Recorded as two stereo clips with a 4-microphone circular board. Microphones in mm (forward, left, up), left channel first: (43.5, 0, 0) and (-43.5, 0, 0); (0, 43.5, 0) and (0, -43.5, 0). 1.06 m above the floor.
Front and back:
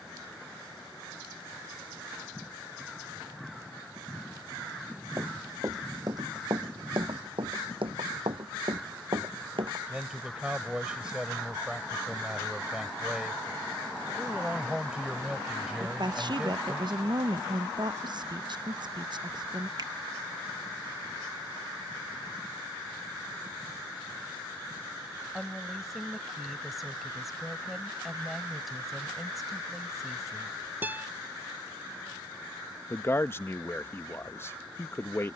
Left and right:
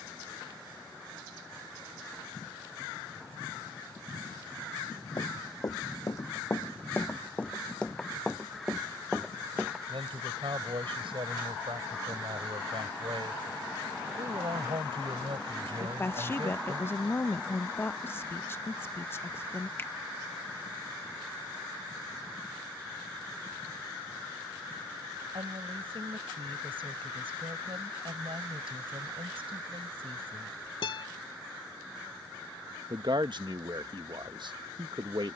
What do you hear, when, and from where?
5.2 s running footsteps: 125° left; by 9.8 s 165° right
9.9 s a man speaking: 100° right
15.8 s a woman speaking: 150° left
19.8 s a finger snap: 150° left
25.3 s a woman speaking: 90° right
30.8 s a guitar: 110° left
32.9 s a man speaking: 60° right